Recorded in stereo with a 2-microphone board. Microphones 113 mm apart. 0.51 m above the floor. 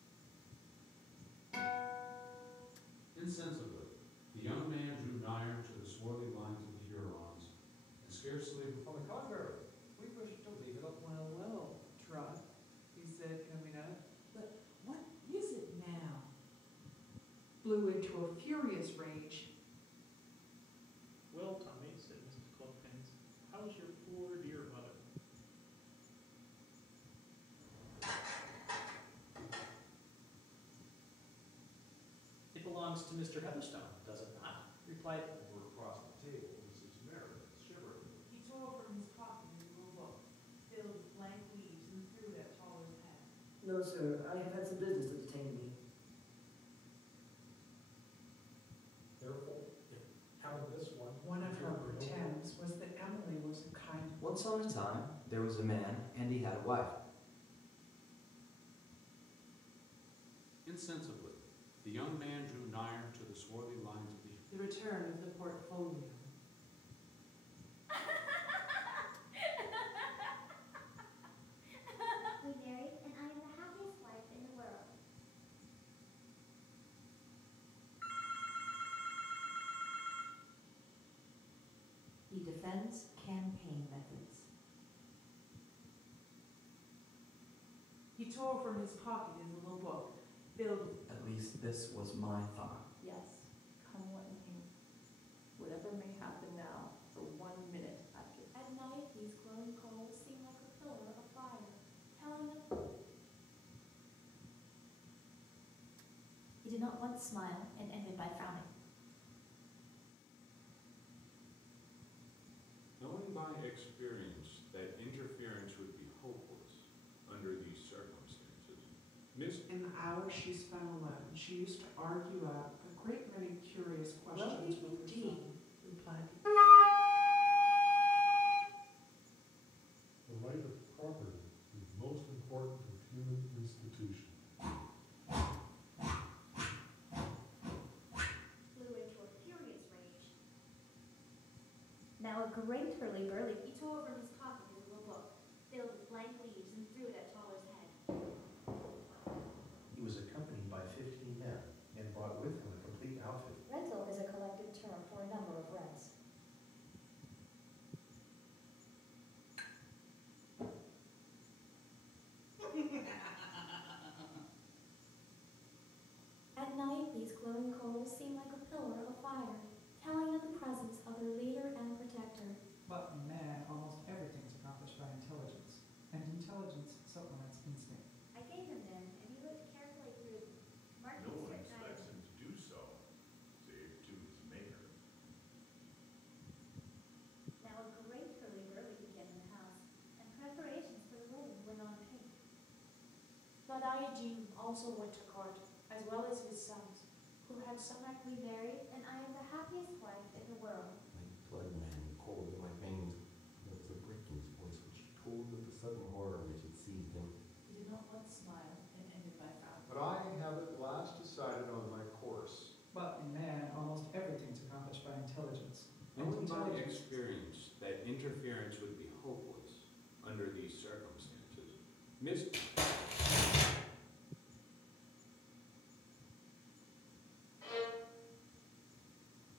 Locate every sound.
1.5 s a guitar: 5° right (ahead or behind), 1.6 m
3.1 s a man speaking: 55° left (ahead or behind), 1.9 m
8.9 s a man speaking: 30° left (ahead or behind), 0.9 m
11.0 s a woman speaking: 15° right (ahead or behind), 0.7 m
14.3 s a woman speaking: 25° right (ahead or behind), 0.9 m
17.6 s a woman speaking: 45° left (ahead or behind), 1.4 m
21.3 s a man speaking: 40° right (ahead or behind), 1.0 m
27.6 s dishes clattering: 50° right (ahead or behind), 1.5 m
32.5 s a man speaking: 35° right (ahead or behind), 1.0 m
35.3 s a man speaking: 40° left (ahead or behind), 2 m
38.3 s a woman speaking: 60° left (ahead or behind), 2 m
43.6 s a man speaking: 60° right (ahead or behind), 1.5 m
49.2 s a man speaking: 50° left (ahead or behind), 2 m
51.2 s a woman speaking: 20° left (ahead or behind), 1.7 m
54.2 s a man speaking: 35° left (ahead or behind), 0.8 m
60.7 s a man speaking: centre (ahead or behind), 0.8 m
64.5 s a woman speaking: 30° left (ahead or behind), 1.5 m
67.9 s laughter: 10° right (ahead or behind), 1.1 m
72.4 s a woman speaking: 15° left (ahead or behind), 0.8 m
78.0 s a phone ringing: 15° left (ahead or behind), 0.5 m
82.3 s a woman speaking: 35° right (ahead or behind), 1.8 m
88.2 s a woman speaking: 5° right (ahead or behind), 0.9 m
91.1 s a man speaking: 25° left (ahead or behind), 1.2 m
93.0 s a woman speaking: 20° left (ahead or behind), 0.6 m
98.5 s a woman speaking: 20° right (ahead or behind), 1.3 m
102.7 s knocking: 5° left (ahead or behind), 0.7 m
106.6 s a woman speaking: 25° left (ahead or behind), 0.9 m
113.0 s a man speaking: 50° left (ahead or behind), 1.1 m
119.7 s a woman speaking: 60° right (ahead or behind), 1.6 m
124.3 s a woman speaking: 35° right (ahead or behind), 1.3 m
126.5 s a flute: 10° left (ahead or behind), 0.5 m
130.3 s a man speaking: 40° left (ahead or behind), 1.9 m
134.6 s a whoosh: 70° right (ahead or behind), 0.8 m
138.8 s a woman speaking: 20° left (ahead or behind), 0.8 m
142.2 s a woman speaking: 25° left (ahead or behind), 0.7 m
143.6 s a woman speaking: 10° left (ahead or behind), 1.2 m
148.1 s footsteps: 55° right (ahead or behind), 0.8 m; by 149.8 s 45° left (ahead or behind), 1.5 m
149.9 s a man speaking: 60° right (ahead or behind), 1.4 m
153.7 s a woman speaking: 40° right (ahead or behind), 1.1 m
159.6 s tapping: 75° right (ahead or behind), 1.4 m
162.6 s laughter: 60° left (ahead or behind), 1.4 m
166.6 s a woman speaking: 5° left (ahead or behind), 1.7 m
172.9 s a man speaking: 50° right (ahead or behind), 1.6 m
178.3 s a woman speaking: centre (ahead or behind), 1.4 m
181.1 s a man speaking: 15° right (ahead or behind), 1.2 m
187.6 s a woman speaking: 15° left (ahead or behind), 1.0 m
193.7 s a woman speaking: 20° left (ahead or behind), 0.9 m
198.2 s a woman speaking: 30° left (ahead or behind), 0.9 m
201.1 s a man speaking: 50° left (ahead or behind), 1.2 m
207.7 s a woman speaking: 55° left (ahead or behind), 2.0 m
209.9 s a man speaking: 30° left (ahead or behind), 1.2 m
212.9 s a man speaking: 35° left (ahead or behind), 1.5 m
216.2 s a man speaking: 40° left (ahead or behind), 0.8 m
222.5 s crumpling: 70° left (ahead or behind), 0.8 m
227.6 s a violin: 30° left (ahead or behind), 0.9 m